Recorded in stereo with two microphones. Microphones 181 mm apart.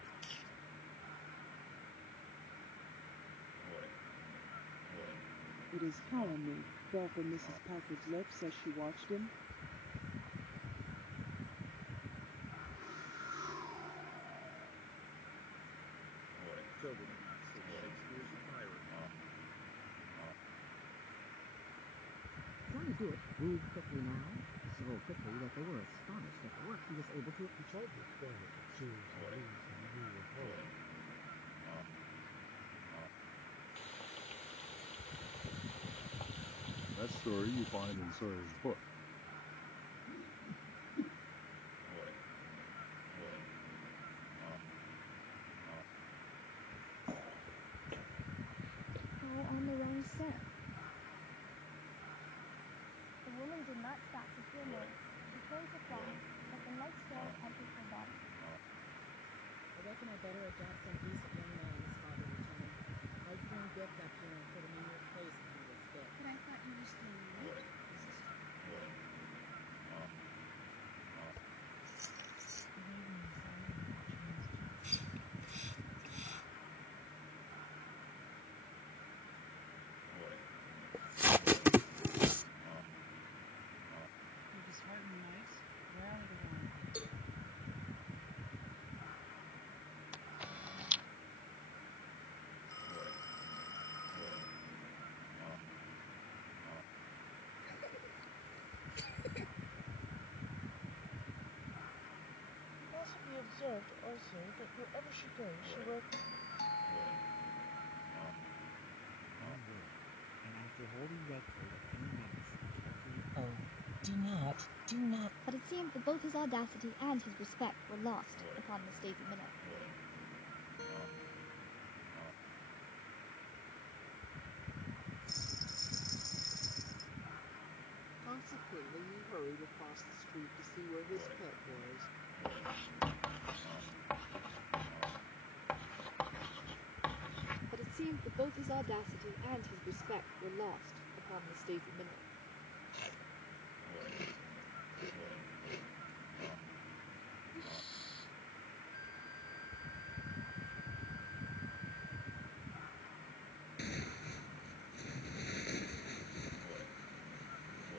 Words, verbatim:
It is calling me. Golf on Missus Packard's lips as she watched him. Johnny Hewitt moved quickly now, so quickly that they were astonished at the work he was able to... He tried to explain it to James and Louise and he knew were home. That story you find in Sawyer's book. All on the wrong scent. The woman did not stop to hear more. She closed the flash, but the next wave entered her body. I reckon I better adopt some decent young man, his father returned. I'd bring Dick up here and put him in your place if he was fit. But I thought you were still unique, Missus Stewart. The baby inside me had dreams too. You're disheartened nights. Rarely go down here. It must be observed also that wherever she goes, she wears... One word, and after holding Redcoat a few minutes, carefully... Oh, do not, do not... But it seemed that both his audacity and his respect were lost upon Miss Daisy Minnow. Consequently, he hurried across the street to see where his pet was. But it seemed that both his audacity and his respect were lost upon Miss Daisy Minnow.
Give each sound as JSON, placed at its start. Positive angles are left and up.
{"t": 0.2, "sound": "chewing", "side_deg": 5}
{"t": 5.7, "sound": "a woman speaking", "side_deg": -30}
{"t": 12.6, "sound": "a whoosh", "side_deg": -25}
{"t": 16.8, "sound": "a man speaking", "side_deg": 10}
{"t": 22.7, "sound": "a man speaking", "side_deg": -20}
{"t": 27.6, "sound": "a man speaking", "side_deg": -45}
{"t": 33.8, "sound": "frying", "side_deg": 40}
{"t": 37.0, "sound": "a man speaking", "side_deg": 20}
{"t": 40.1, "sound": "a whoosh", "side_deg": 85}
{"t": 46.7, "sound": "footsteps", "side_deg": -15}
{"t": 49.2, "sound": "a woman speaking", "side_deg": 50}
{"t": 53.3, "sound": "a woman speaking", "side_deg": 15}
{"t": 59.8, "sound": "a woman speaking", "side_deg": -20}
{"t": 66.2, "sound": "a woman speaking", "side_deg": -75}
{"t": 71.4, "sound": "keys jangling", "side_deg": -15}
{"t": 72.8, "sound": "a woman speaking", "side_deg": 55}
{"t": 74.8, "sound": "a splash", "side_deg": -45}
{"t": 80.9, "sound": "tape being pulled", "side_deg": -10}
{"t": 84.5, "sound": "a woman speaking", "side_deg": -50}
{"t": 87.0, "sound": "a cowbell", "side_deg": -5}
{"t": 90.1, "sound": "a camera shutter", "side_deg": -5}
{"t": 92.7, "sound": "a phone ringing", "side_deg": 15}
{"t": 97.6, "sound": "a cough", "side_deg": 75}
{"t": 102.8, "sound": "a woman speaking", "side_deg": 30}
{"t": 106.1, "sound": "a doorbell", "side_deg": 70}
{"t": 109.4, "sound": "a man speaking", "side_deg": 55}
{"t": 113.3, "sound": "a woman speaking", "side_deg": -35}
{"t": 115.5, "sound": "a woman speaking", "side_deg": 25}
{"t": 120.8, "sound": "a guitar", "side_deg": 85}
{"t": 125.3, "sound": "a bell", "side_deg": 20}
{"t": 128.2, "sound": "a woman speaking", "side_deg": 25}
{"t": 132.4, "sound": "writing", "side_deg": 10}
{"t": 137.7, "sound": "a woman speaking", "side_deg": -40}
{"t": 142.9, "sound": "chewing", "side_deg": 70}
{"t": 147.5, "sound": "breathing", "side_deg": 30}
{"t": 148.9, "sound": "a flute", "side_deg": 20}
{"t": 153.8, "sound": "tearing paper", "side_deg": 70}